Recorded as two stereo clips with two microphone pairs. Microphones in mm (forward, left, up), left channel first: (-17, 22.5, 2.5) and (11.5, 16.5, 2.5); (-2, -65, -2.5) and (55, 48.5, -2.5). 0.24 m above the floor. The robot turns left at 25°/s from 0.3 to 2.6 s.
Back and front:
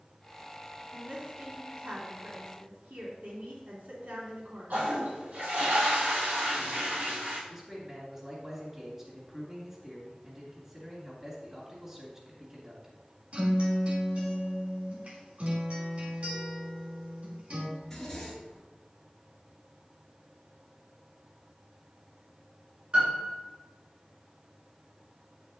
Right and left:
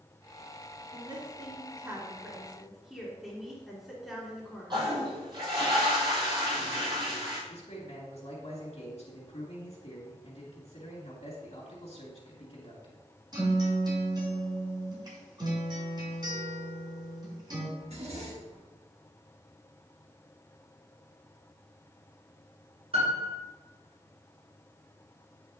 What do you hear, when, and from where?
0.9 s a woman speaking: 20° left, 3 m; by 4.8 s 25° right, 3 m
4.7 s a toilet flushing: 10° left, 3 m
7.5 s a man speaking: 90° right, 3 m
13.3 s a guitar: 15° left, 2.5 m
17.8 s a zipper: 90° left, 2.5 m
22.9 s a piano: 35° left, 3.5 m